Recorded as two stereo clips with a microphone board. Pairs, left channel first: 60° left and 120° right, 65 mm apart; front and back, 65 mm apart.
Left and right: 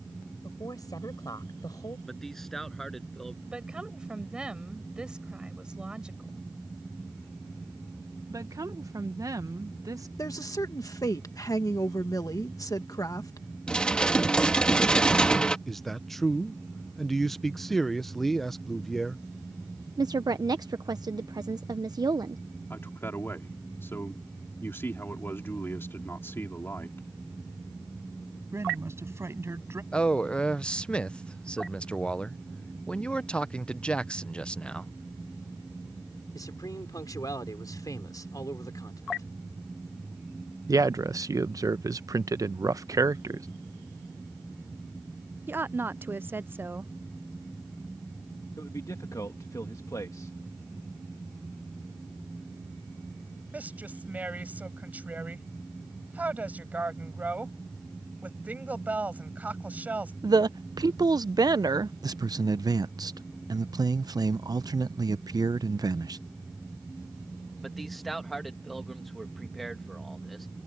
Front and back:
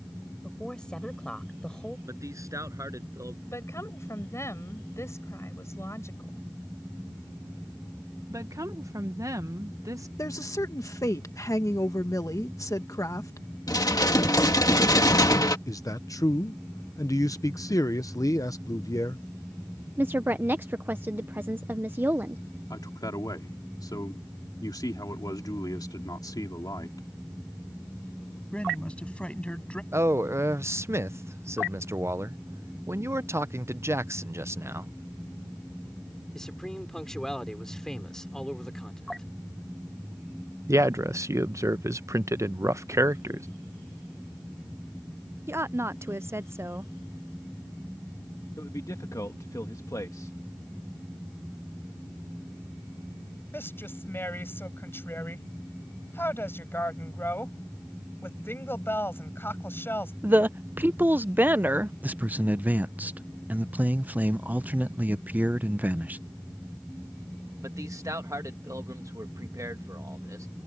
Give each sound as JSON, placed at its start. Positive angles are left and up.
{"t": 0.4, "sound": "a woman speaking", "azimuth_deg": 80}
{"t": 2.1, "sound": "a man speaking", "azimuth_deg": 145}
{"t": 3.5, "sound": "a woman speaking", "azimuth_deg": -45}
{"t": 8.3, "sound": "a woman speaking", "azimuth_deg": -150}
{"t": 10.2, "sound": "a woman speaking", "azimuth_deg": 35}
{"t": 13.7, "sound": "dishes clattering", "azimuth_deg": -15}
{"t": 15.7, "sound": "a man speaking", "azimuth_deg": -25}
{"t": 20.0, "sound": "a woman speaking", "azimuth_deg": -120}
{"t": 22.7, "sound": "a man speaking", "azimuth_deg": 5}
{"t": 28.5, "sound": "a man speaking", "azimuth_deg": -70}
{"t": 29.9, "sound": "a man speaking", "azimuth_deg": 135}
{"t": 36.4, "sound": "a man speaking", "azimuth_deg": 85}
{"t": 40.7, "sound": "a man speaking", "azimuth_deg": -145}
{"t": 45.5, "sound": "a woman speaking", "azimuth_deg": -160}
{"t": 48.6, "sound": "a man speaking", "azimuth_deg": 30}
{"t": 53.5, "sound": "a woman speaking", "azimuth_deg": -55}
{"t": 60.2, "sound": "a woman speaking", "azimuth_deg": -120}
{"t": 62.0, "sound": "a man speaking", "azimuth_deg": -115}
{"t": 67.6, "sound": "a man speaking", "azimuth_deg": 150}